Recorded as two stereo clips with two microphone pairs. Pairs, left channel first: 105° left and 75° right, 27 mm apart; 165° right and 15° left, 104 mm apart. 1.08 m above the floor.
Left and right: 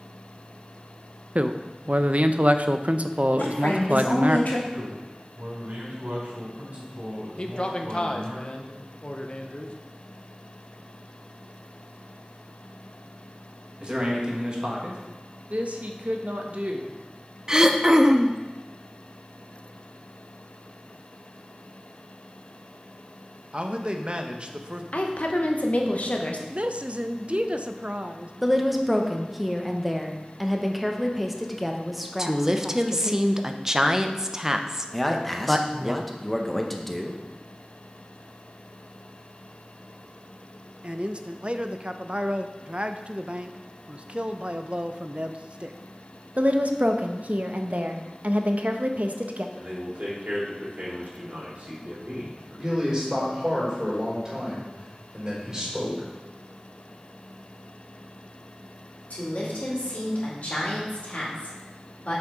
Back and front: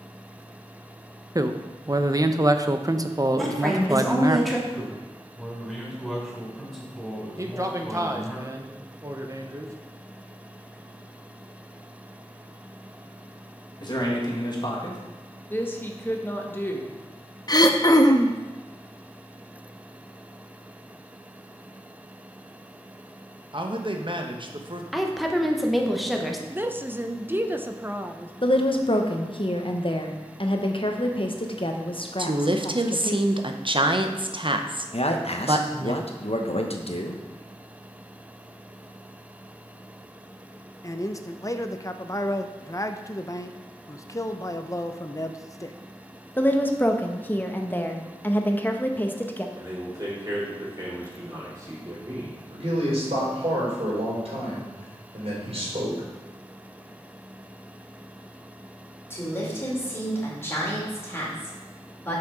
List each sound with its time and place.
1.4 s a man speaking: 45° right, 0.5 m
3.4 s a woman speaking: 105° left, 1.8 m
4.7 s a man speaking: 70° right, 4 m
7.4 s a man speaking: 65° left, 0.8 m
13.8 s a man speaking: 120° right, 1.7 m
15.5 s a woman speaking: 100° right, 1.0 m
17.5 s throat clearing: 125° right, 0.5 m
23.5 s a man speaking: 25° right, 0.9 m
24.9 s a woman speaking: 105° left, 0.9 m
26.5 s a woman speaking: 55° right, 0.6 m
28.4 s a woman speaking: 155° right, 0.9 m
32.2 s a woman speaking: 10° right, 0.7 m
34.9 s a man speaking: 165° right, 0.9 m
40.8 s a man speaking: 110° right, 0.6 m
46.4 s a woman speaking: 95° right, 0.8 m
49.5 s a man speaking: 45° right, 3.5 m
52.5 s a man speaking: 5° right, 4 m
59.1 s a woman speaking: 130° left, 2.5 m